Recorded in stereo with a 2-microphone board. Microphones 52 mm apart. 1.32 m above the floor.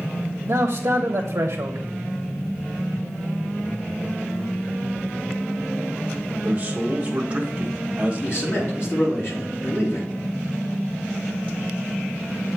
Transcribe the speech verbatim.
Now stand on that threshold. Those souls were drifting as they submit is the relation they're leaving.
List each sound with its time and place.
0.5 s a man speaking: 65° right (ahead or behind), 0.8 m
6.4 s a man speaking: 30° right (ahead or behind), 1.2 m
8.2 s a man speaking: 50° left (ahead or behind), 3.5 m